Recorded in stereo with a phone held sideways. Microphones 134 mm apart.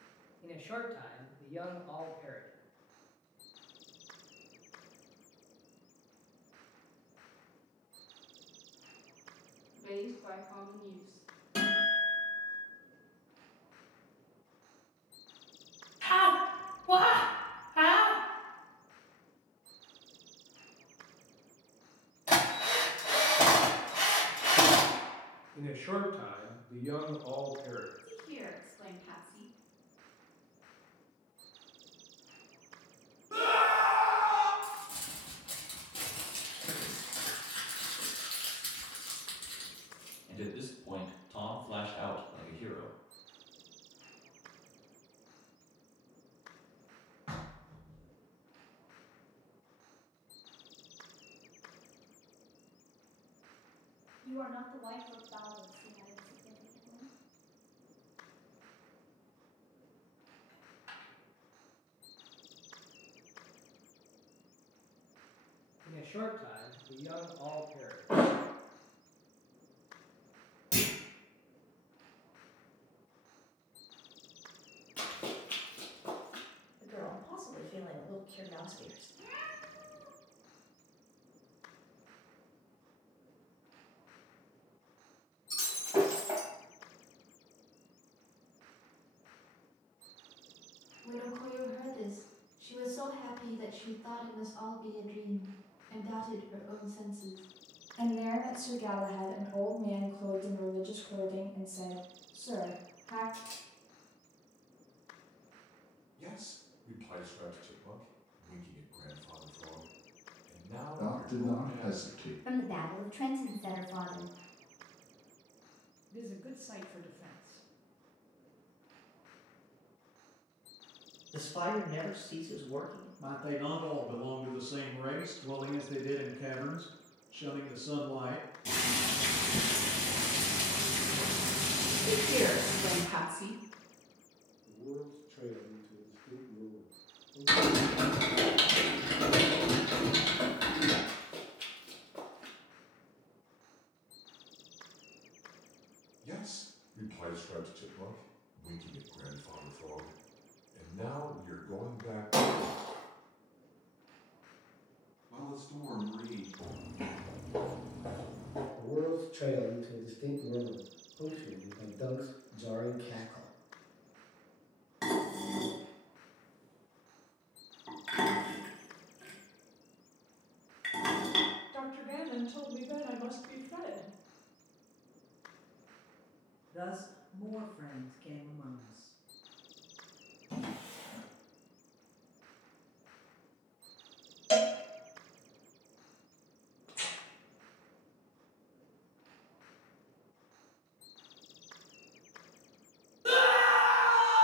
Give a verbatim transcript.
In a short time, the young all perished. Raised by common use. How? What? How? In a short time, the young all perished. Here, exclaimed Patsy. And at this point, Tom flashed out like a hero. You are not the wife of Baldos, he added significantly. In a short time, the young all perished. The girl, possibly feeling a little curiosity. When Okoyo heard this, she was so happy that she thought it must all be a dream, and doubted her own senses. And there met Sir Galahad, an old man clothed in religious clothing, and said, Sir, have... Yes, replied Striped Chipmunk, winking at Grandfather Frog. And now Doc did not hesitate. From the Battle of Trenton, said her father. It is a good site for defense. The spider never ceases working. Might they not all belong to the same race, dwelling as they did in caverns, shunning the sunlight? Look here, exclaimed Patsy. The world's trail into its big ruin. Yes, replied Striped Chipmunk, winking at Grandfather Frog. Now you're going back. Well, it's storm, read. The world's trail into a distinct ruin, punctuated by Dunk's jarring cackle. Doctor Bannon told me that I must be fed. Thus, more friends came among us.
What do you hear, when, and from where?
0.4 s a man speaking: 10° left (ahead or behind), 0.6 m
9.8 s a woman speaking: 50° left (ahead or behind), 1.3 m
11.6 s a guitar: 60° left (ahead or behind), 1.4 m
16.0 s a scream: 65° left (ahead or behind), 1.3 m
22.3 s a drill: 80° left, 1.1 m
25.6 s a man speaking: 20° right (ahead or behind), 0.6 m
28.0 s a woman speaking: 40° left (ahead or behind), 1.0 m
33.3 s a scream: 25° right (ahead or behind), 0.6 m
34.6 s crumpling: 40° left (ahead or behind), 0.6 m
40.3 s a man speaking: 50° left (ahead or behind), 1.1 m
47.3 s knocking: 50° right (ahead or behind), 0.8 m
54.2 s a woman speaking: 70° right (ahead or behind), 0.9 m
60.5 s a dropped coin: 20° right (ahead or behind), 0.8 m
65.8 s a man speaking: 70° left (ahead or behind), 0.8 m
68.1 s a thud: 10° left (ahead or behind), 0.8 m
70.7 s a clunk: 60° left (ahead or behind), 1.4 m
75.0 s running footsteps: 10° left (ahead or behind), 1.0 m; by 76.5 s 15° left (ahead or behind), 1.4 m
76.8 s a woman speaking: 45° left (ahead or behind), 1.5 m
79.2 s a cat meowing: 45° right (ahead or behind), 1.1 m
85.5 s breaking glass: 30° right (ahead or behind), 1.1 m
91.0 s a woman speaking: 25° left (ahead or behind), 1.3 m
98.0 s a woman speaking: 35° left (ahead or behind), 1.5 m
103.3 s a camera shutter: 25° right (ahead or behind), 1.4 m
106.2 s a man speaking: 55° right (ahead or behind), 1.2 m
111.0 s a man speaking: 85° left, 1.2 m
112.5 s a woman speaking: 70° left (ahead or behind), 1.4 m
116.1 s a man speaking: 15° right (ahead or behind), 0.6 m
121.3 s a man speaking: 50° left (ahead or behind), 1.5 m
123.2 s a man speaking: 40° right (ahead or behind), 1.1 m
128.7 s boiling: 65° left (ahead or behind), 1.7 m
132.0 s a woman speaking: 25° right (ahead or behind), 0.8 m
134.7 s a man speaking: 50° left (ahead or behind), 0.8 m
137.5 s typing on a keyboard: 30° right (ahead or behind), 0.8 m
141.1 s running footsteps: 20° right (ahead or behind), 1.6 m; by 142.6 s 5° right (ahead or behind), 1.1 m
146.2 s a man speaking: 60° left (ahead or behind), 1.5 m
152.3 s breaking glass: 30° right (ahead or behind), 0.5 m
155.3 s a man speaking: 50° left (ahead or behind), 1.0 m
156.6 s footsteps: 20° right (ahead or behind), 1.0 m; by 158.7 s 30° left (ahead or behind), 1.1 m
158.8 s a man speaking: 60° left (ahead or behind), 1.4 m
165.0 s dishes clattering: 5° right (ahead or behind), 0.6 m
171.7 s a woman speaking: 50° left (ahead or behind), 1.3 m
176.7 s a woman speaking: 15° left (ahead or behind), 0.6 m
180.5 s a drawer: 45° left (ahead or behind), 0.7 m
184.5 s a cowbell: 50° left (ahead or behind), 0.7 m
186.9 s tearing paper: 15° left (ahead or behind), 0.7 m
193.2 s a scream: 55° right (ahead or behind), 0.8 m